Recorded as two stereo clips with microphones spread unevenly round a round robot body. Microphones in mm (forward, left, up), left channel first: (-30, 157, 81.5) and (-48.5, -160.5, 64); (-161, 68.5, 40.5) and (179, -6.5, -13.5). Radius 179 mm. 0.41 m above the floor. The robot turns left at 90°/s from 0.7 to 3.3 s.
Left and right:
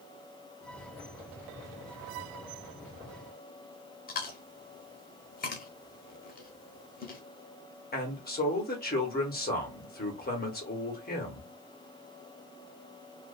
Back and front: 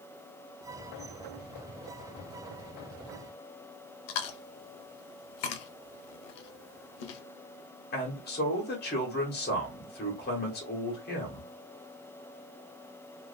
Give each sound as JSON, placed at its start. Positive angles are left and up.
{"t": 4.1, "sound": "chewing", "azimuth_deg": 150, "distance_m": 0.6}
{"t": 7.9, "sound": "a man speaking", "azimuth_deg": 115, "distance_m": 1.1}